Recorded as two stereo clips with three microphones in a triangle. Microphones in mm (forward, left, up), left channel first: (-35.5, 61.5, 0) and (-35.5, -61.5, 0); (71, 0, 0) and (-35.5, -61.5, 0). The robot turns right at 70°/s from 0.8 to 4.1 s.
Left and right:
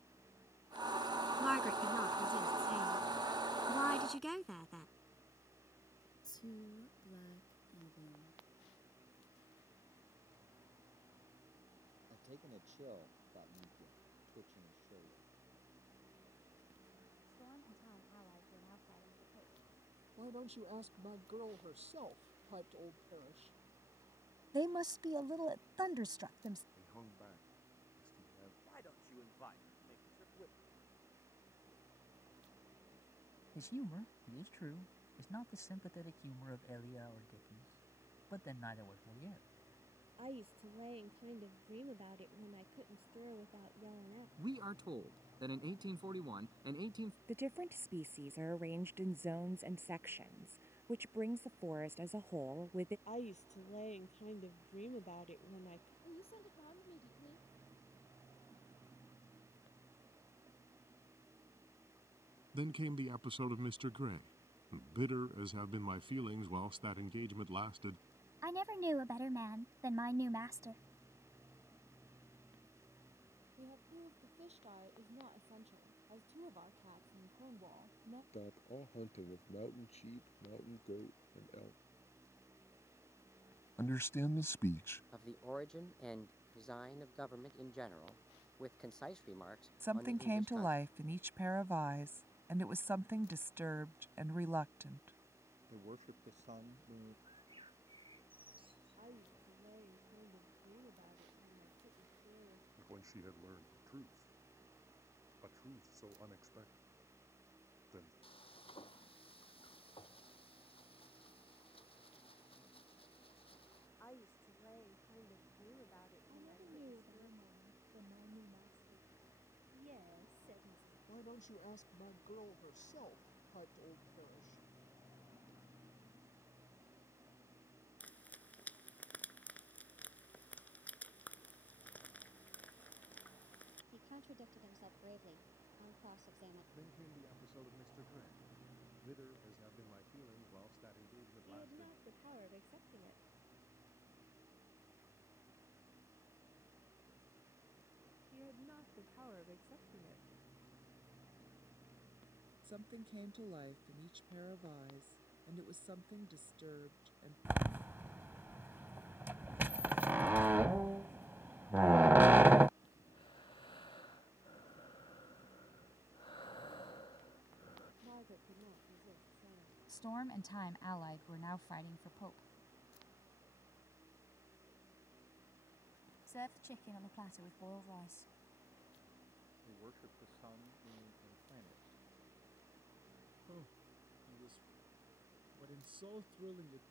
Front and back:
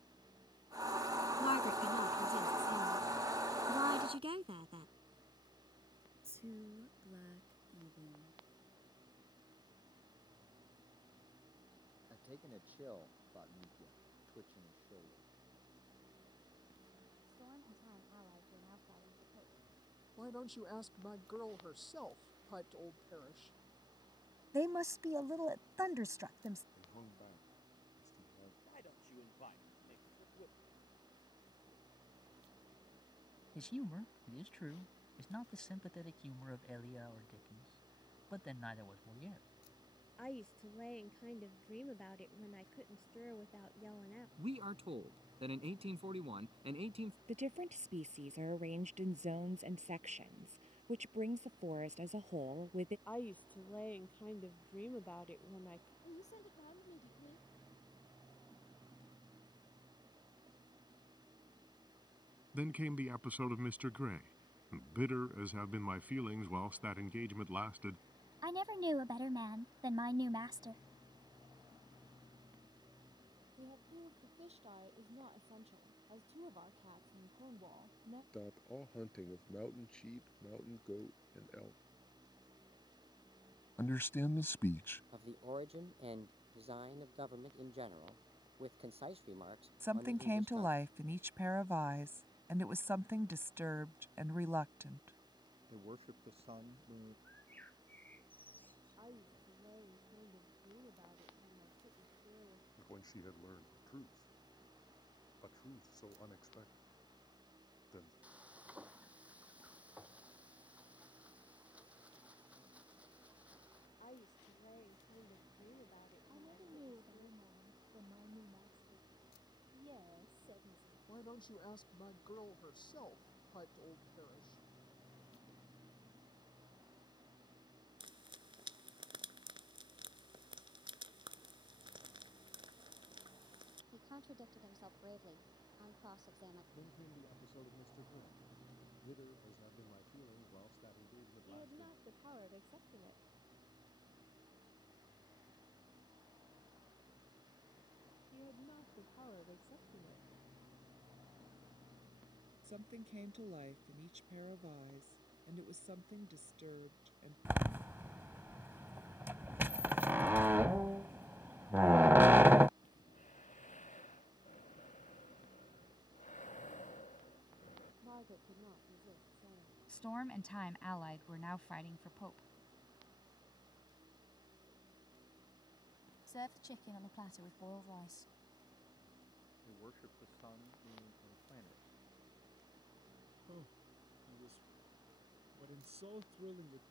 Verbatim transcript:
Margaret could not resist saying, "Why did you go there, then?" Two black even. I've taken a chill, thought Mika, twitching his shoulder. Storm and Tom allies were now fighting the coast. Why don't you ask my girl herself? Piped old Parrish. They must be a little thunderstruck themselves. They hung back. Why don't you invite her to make the trip with you? His humor, it is true, is not the sympathetic humor of Elia or Dickens, but then neither was Moliere. I used to lay and kind of dream about it when I couldn't stir without yelling out. We are told that in eighteen forty-one and eighteen... The different species are arranged in zones and sections, which brings the forest as a whole with it. I used to lay and kind of dream about it when I... Will you send it home immediately? Then came the episode of Mister Gray. Bitter as have been my feelings whilst that engagement lasted, I never knew a better man than my new master. We have proved the fish diet is not essential, as two of our cats in Cornwall stop all hunting of mountain sheep, mountain goat, and elk. Understand the speech of the origin and design of government in general, with concise remarks. Something came to life in each pair of eyes, and it was something disturbed and reluctant. They worship the sun, moon. I used to lay and kind of dream about it when I couldn't stir. When she had learned the truth, a truth so unexpected, then... I used to lay and kind of dream about it. I never knew a better man than my new master. Yes, said Missus Why don't you ask my girl herself? Piped old Parrish. He contradicted himself bravely on cross-examination. Then came the episode of Mister Gray. Bitter as have been my feelings whilst that engagement lasted. He had not the power of accepting it. He had not the power of accepting it. Something came to life in each pair of eyes, and it was something disturbed and... Margaret could not resist saying. Storm and Time allied were now fighting for Pope. Serve the chicken on a platter with boiled rice. They worship the sun, moon, and planet. Oh, and this, what in so thrilling a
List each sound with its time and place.
1.4 s a woman speaking: 10° right; by 4.9 s straight behind
6.2 s a woman speaking: 140° left
12.1 s a man speaking: 75° right
17.3 s a woman speaking: 150° left
20.2 s a woman speaking: 60° right
24.5 s a woman speaking: 105° right
26.8 s a man speaking: 10° left
28.7 s a man speaking: 20° left
33.5 s a man speaking: 105° left
40.2 s a woman speaking: 55° right
44.4 s a man speaking: 135° right
47.3 s a woman speaking: 160° right
53.1 s a woman speaking: 105° left
56.0 s a woman speaking: 50° left
62.5 s a man speaking: 75° right
68.4 s a woman speaking: 135° right
73.6 s a woman speaking: 120° right
78.3 s a man speaking: 110° left
83.8 s a man speaking: 65° left
85.1 s a man speaking: 175° left
89.8 s a woman speaking: 125° right
95.7 s a man speaking: 115° right
97.2 s a bird: 45° right
99.0 s a woman speaking: 95° right
102.8 s a man speaking: 30° right
108.2 s frying: 130° left
114.0 s a woman speaking: 20° left
116.3 s a woman speaking: 100° right
119.7 s a woman speaking: 100° right
121.1 s a woman speaking: 80° left
128.0 s frying: 165° left
133.9 s a woman speaking: 95° right
136.7 s a man speaking: 10° right
141.5 s a woman speaking: 105° right
148.3 s a woman speaking: 15° right
152.6 s a woman speaking: 135° right
157.4 s a door slam: 125° right
162.8 s breathing: 40° left
168.0 s a woman speaking: 100° right
169.9 s a woman speaking: 105° left
176.3 s a woman speaking: 45° left
179.6 s a man speaking: 35° right
183.5 s a man speaking: 130° right